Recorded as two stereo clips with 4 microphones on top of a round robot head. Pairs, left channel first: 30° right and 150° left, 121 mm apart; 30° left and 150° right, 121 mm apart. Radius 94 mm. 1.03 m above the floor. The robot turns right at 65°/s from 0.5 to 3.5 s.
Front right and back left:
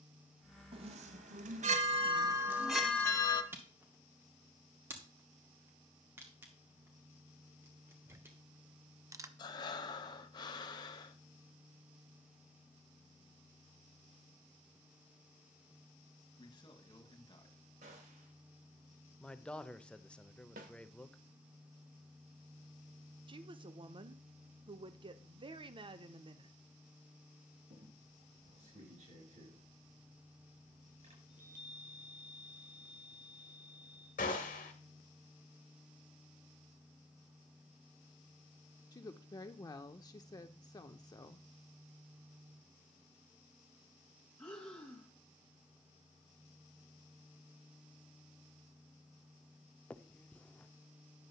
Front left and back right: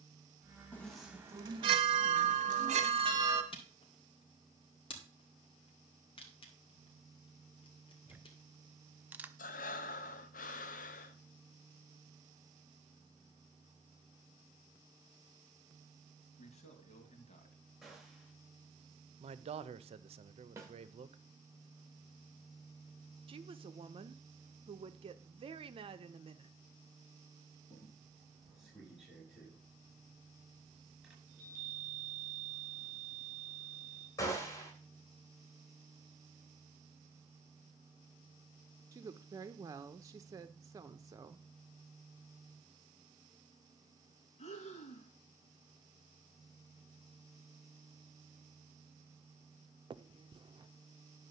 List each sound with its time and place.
0.7 s a chime: 105° left, 1.0 m; by 3.4 s 80° right, 1.0 m
3.5 s a camera shutter: 80° left, 1.7 m
8.1 s ticking: 155° left, 0.7 m
9.4 s breathing: 25° left, 0.5 m
16.4 s a man speaking: 20° left, 2 m
17.8 s a gunshot: 125° left, 1.6 m
19.2 s a man speaking: 115° right, 0.6 m
20.6 s a snare drum: 145° left, 1.2 m
23.3 s a woman speaking: 175° right, 0.8 m
27.7 s a squeak: 125° left, 6 m
31.3 s a chime: 155° left, 4 m
34.2 s a gunshot: 35° right, 1.4 m
38.9 s a woman speaking: 85° right, 0.6 m
44.4 s breathing: 50° left, 2 m
49.9 s a finger snap: 110° right, 0.6 m